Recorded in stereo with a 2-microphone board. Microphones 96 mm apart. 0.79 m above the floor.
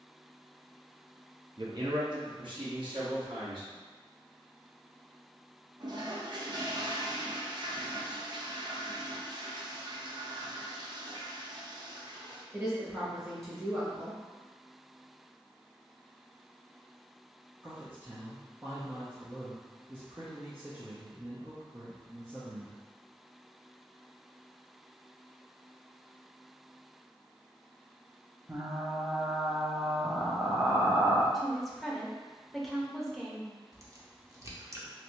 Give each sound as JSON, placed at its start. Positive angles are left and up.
{"t": 1.6, "sound": "a man speaking", "side_deg": -45, "distance_m": 0.7}
{"t": 5.8, "sound": "a toilet flushing", "side_deg": -45, "distance_m": 0.5}
{"t": 12.5, "sound": "a woman speaking", "side_deg": -30, "distance_m": 1.5}
{"t": 17.6, "sound": "a man speaking", "side_deg": -20, "distance_m": 0.7}
{"t": 28.5, "sound": "frying", "side_deg": -25, "distance_m": 0.6}
{"t": 31.3, "sound": "a woman speaking", "side_deg": 0, "distance_m": 0.7}
{"t": 33.7, "sound": "a crack", "side_deg": -30, "distance_m": 0.6}